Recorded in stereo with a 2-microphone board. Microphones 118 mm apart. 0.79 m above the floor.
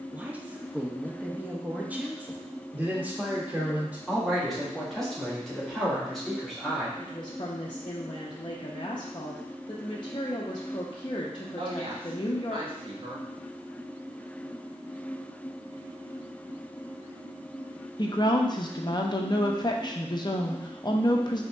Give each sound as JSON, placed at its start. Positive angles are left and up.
{"t": 0.1, "sound": "a woman speaking", "side_deg": -15, "distance_m": 0.7}
{"t": 2.7, "sound": "a man speaking", "side_deg": -10, "distance_m": 0.8}
{"t": 4.1, "sound": "a man speaking", "side_deg": 0, "distance_m": 2.0}
{"t": 7.0, "sound": "a woman speaking", "side_deg": 40, "distance_m": 0.6}
{"t": 11.6, "sound": "a woman speaking", "side_deg": -50, "distance_m": 1.3}
{"t": 18.0, "sound": "a woman speaking", "side_deg": 35, "distance_m": 0.6}